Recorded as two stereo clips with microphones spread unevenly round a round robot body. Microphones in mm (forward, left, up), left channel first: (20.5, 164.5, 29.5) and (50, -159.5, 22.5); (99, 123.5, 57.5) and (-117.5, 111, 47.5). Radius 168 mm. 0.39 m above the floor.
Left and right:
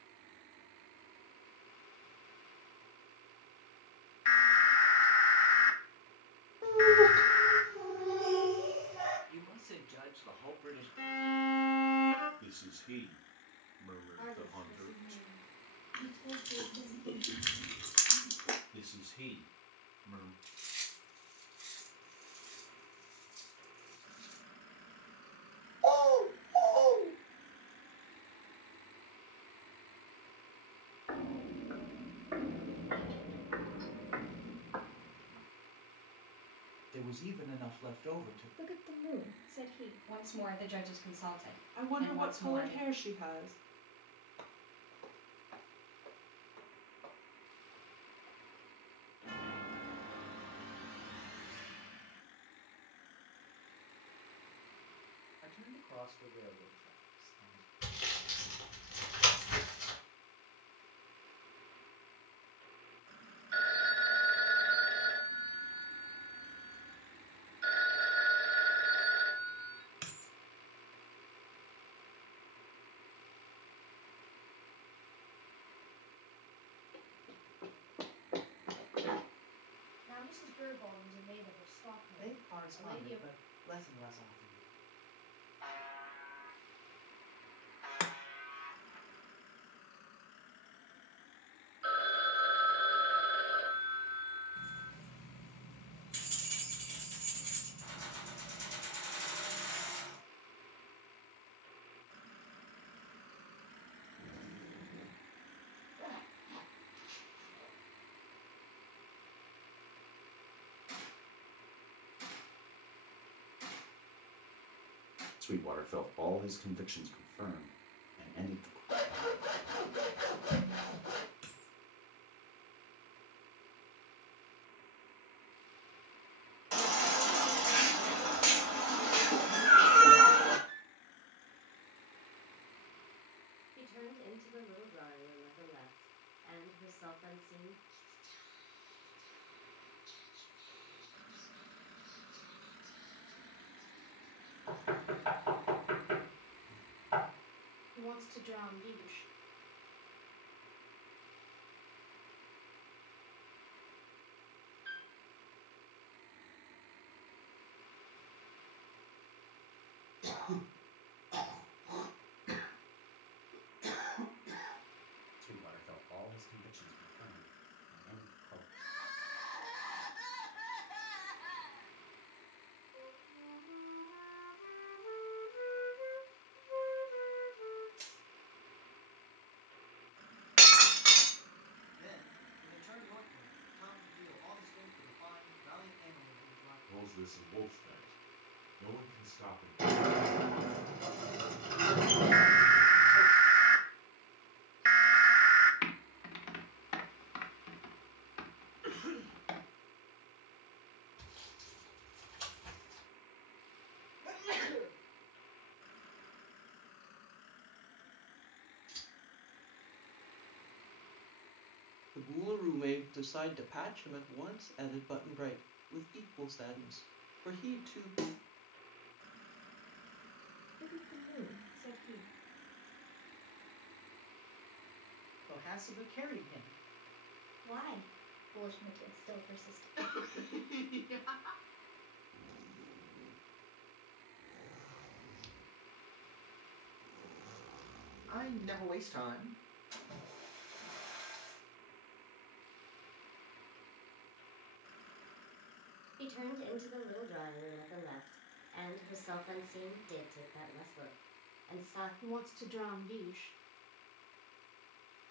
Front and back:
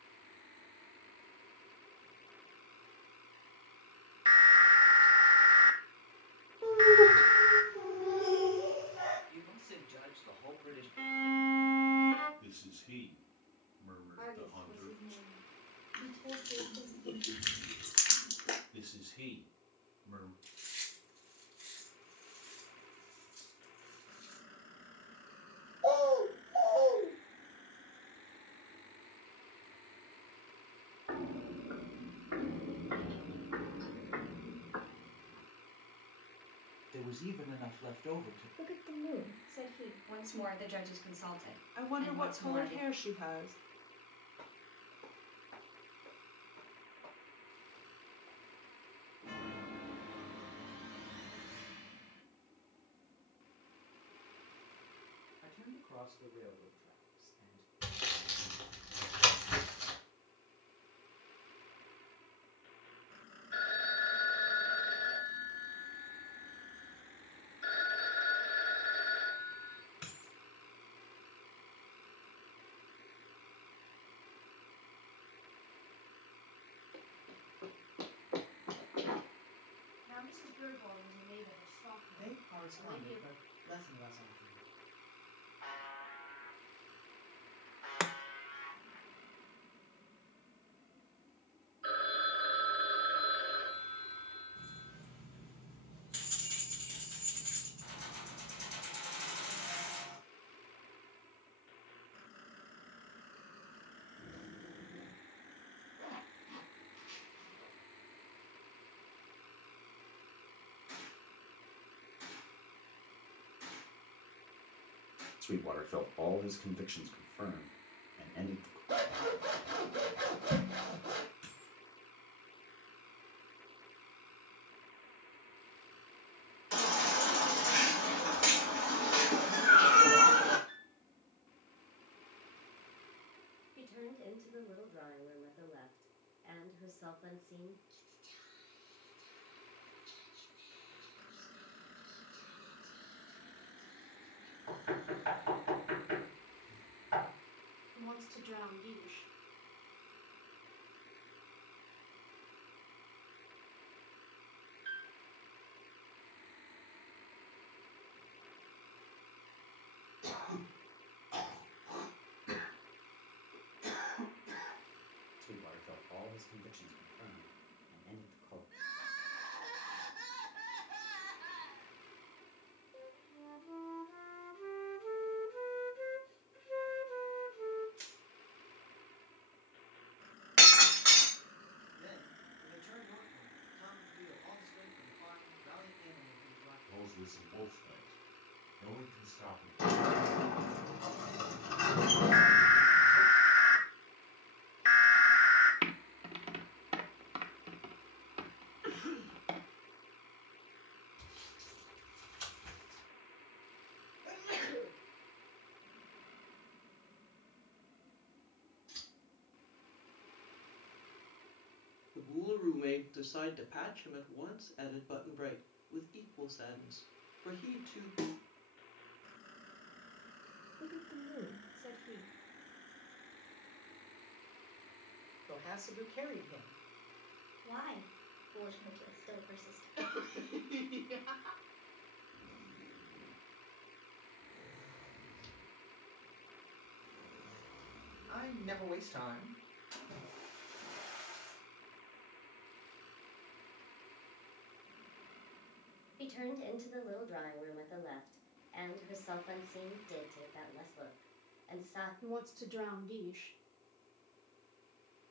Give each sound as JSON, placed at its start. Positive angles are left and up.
{"t": 4.2, "sound": "an alarm", "azimuth_deg": 120, "distance_m": 0.7}
{"t": 6.6, "sound": "laughter", "azimuth_deg": -95, "distance_m": 1.3}
{"t": 9.3, "sound": "a man speaking", "azimuth_deg": -150, "distance_m": 2.5}
{"t": 11.0, "sound": "a violin", "azimuth_deg": 85, "distance_m": 1.1}
{"t": 12.4, "sound": "a man speaking", "azimuth_deg": -125, "distance_m": 1.9}
{"t": 14.2, "sound": "a woman speaking", "azimuth_deg": 155, "distance_m": 1.6}
{"t": 15.9, "sound": "crushing", "azimuth_deg": 10, "distance_m": 1.0}
{"t": 18.7, "sound": "a man speaking", "azimuth_deg": -170, "distance_m": 2.0}
{"t": 20.4, "sound": "chewing", "azimuth_deg": -150, "distance_m": 3.0}
{"t": 25.8, "sound": "a bird", "azimuth_deg": -110, "distance_m": 1.1}
{"t": 31.1, "sound": "footsteps", "azimuth_deg": 155, "distance_m": 0.9}
{"t": 36.9, "sound": "a man speaking", "azimuth_deg": -140, "distance_m": 1.5}
{"t": 38.6, "sound": "a woman speaking", "azimuth_deg": -100, "distance_m": 1.2}
{"t": 40.1, "sound": "a woman speaking", "azimuth_deg": -155, "distance_m": 2.5}
{"t": 41.8, "sound": "a woman speaking", "azimuth_deg": -110, "distance_m": 1.0}
{"t": 44.4, "sound": "footsteps", "azimuth_deg": -105, "distance_m": 0.8}
{"t": 49.2, "sound": "a chime", "azimuth_deg": -145, "distance_m": 1.9}
{"t": 55.4, "sound": "a man speaking", "azimuth_deg": -140, "distance_m": 1.7}
{"t": 57.8, "sound": "sawing", "azimuth_deg": 105, "distance_m": 1.7}
{"t": 63.5, "sound": "a phone ringing", "azimuth_deg": -55, "distance_m": 0.8}
{"t": 70.0, "sound": "a dropped coin", "azimuth_deg": -90, "distance_m": 0.8}
{"t": 76.9, "sound": "running footsteps", "azimuth_deg": 150, "distance_m": 0.9}
{"t": 80.1, "sound": "a woman speaking", "azimuth_deg": -175, "distance_m": 1.8}
{"t": 82.2, "sound": "a man speaking", "azimuth_deg": -155, "distance_m": 2.0}
{"t": 85.6, "sound": "a buzzer", "azimuth_deg": -155, "distance_m": 2.5}
{"t": 88.0, "sound": "chopping", "azimuth_deg": 95, "distance_m": 0.6}
{"t": 91.8, "sound": "a phone ringing", "azimuth_deg": -120, "distance_m": 1.1}
{"t": 94.5, "sound": "keys jangling", "azimuth_deg": -155, "distance_m": 2.5}
{"t": 97.8, "sound": "keys jangling", "azimuth_deg": -145, "distance_m": 3.0}
{"t": 104.2, "sound": "a zipper", "azimuth_deg": -120, "distance_m": 2.5}
{"t": 106.0, "sound": "a zipper", "azimuth_deg": -160, "distance_m": 1.1}
{"t": 110.9, "sound": "a gunshot", "azimuth_deg": -120, "distance_m": 1.3}
{"t": 115.4, "sound": "a man speaking", "azimuth_deg": -120, "distance_m": 0.9}
{"t": 118.9, "sound": "scissors", "azimuth_deg": 145, "distance_m": 1.0}
{"t": 121.4, "sound": "a dropped coin", "azimuth_deg": -135, "distance_m": 1.8}
{"t": 126.7, "sound": "a baby crying", "azimuth_deg": -150, "distance_m": 1.2}
{"t": 130.7, "sound": "a piano", "azimuth_deg": -125, "distance_m": 3.0}
{"t": 133.8, "sound": "a woman speaking", "azimuth_deg": -160, "distance_m": 1.4}
{"t": 137.9, "sound": "whispering", "azimuth_deg": 170, "distance_m": 1.8}
{"t": 144.7, "sound": "knocking", "azimuth_deg": -155, "distance_m": 2.5}
{"t": 147.9, "sound": "a woman speaking", "azimuth_deg": -165, "distance_m": 1.8}
{"t": 154.8, "sound": "a piano", "azimuth_deg": 180, "distance_m": 1.1}
{"t": 160.2, "sound": "throat clearing", "azimuth_deg": -145, "distance_m": 2.5}
{"t": 165.4, "sound": "a man speaking", "azimuth_deg": 155, "distance_m": 1.6}
{"t": 168.7, "sound": "crying", "azimuth_deg": -175, "distance_m": 0.7}
{"t": 172.9, "sound": "a flute", "azimuth_deg": 100, "distance_m": 0.8}
{"t": 178.0, "sound": "crushing", "azimuth_deg": -150, "distance_m": 0.6}
{"t": 180.6, "sound": "breaking glass", "azimuth_deg": -135, "distance_m": 1.3}
{"t": 182.0, "sound": "a man speaking", "azimuth_deg": -155, "distance_m": 3.0}
{"t": 186.9, "sound": "a man speaking", "azimuth_deg": -115, "distance_m": 1.7}
{"t": 189.8, "sound": "a sliding door", "azimuth_deg": -20, "distance_m": 0.7}
{"t": 192.3, "sound": "an alarm", "azimuth_deg": -40, "distance_m": 0.5}
{"t": 195.8, "sound": "typing on a keyboard", "azimuth_deg": 120, "distance_m": 0.6}
{"t": 198.8, "sound": "a cough", "azimuth_deg": -140, "distance_m": 2.0}
{"t": 201.2, "sound": "sawing", "azimuth_deg": -155, "distance_m": 2.0}
{"t": 204.2, "sound": "a sneeze", "azimuth_deg": -135, "distance_m": 3.0}
{"t": 208.9, "sound": "scissors", "azimuth_deg": -135, "distance_m": 2.5}
{"t": 212.2, "sound": "a woman speaking", "azimuth_deg": 5, "distance_m": 0.9}
{"t": 218.2, "sound": "a snare drum", "azimuth_deg": -50, "distance_m": 1.2}
{"t": 220.8, "sound": "a woman speaking", "azimuth_deg": 120, "distance_m": 0.9}
{"t": 225.5, "sound": "a man speaking", "azimuth_deg": 130, "distance_m": 1.3}
{"t": 227.6, "sound": "a woman speaking", "azimuth_deg": -125, "distance_m": 1.5}
{"t": 230.0, "sound": "laughter", "azimuth_deg": 165, "distance_m": 1.3}
{"t": 232.3, "sound": "a zipper", "azimuth_deg": -85, "distance_m": 0.6}
{"t": 238.3, "sound": "a man speaking", "azimuth_deg": -125, "distance_m": 1.9}
{"t": 239.9, "sound": "a splash", "azimuth_deg": -165, "distance_m": 1.8}
{"t": 246.2, "sound": "a woman speaking", "azimuth_deg": -50, "distance_m": 1.5}
{"t": 252.2, "sound": "a woman speaking", "azimuth_deg": -175, "distance_m": 0.8}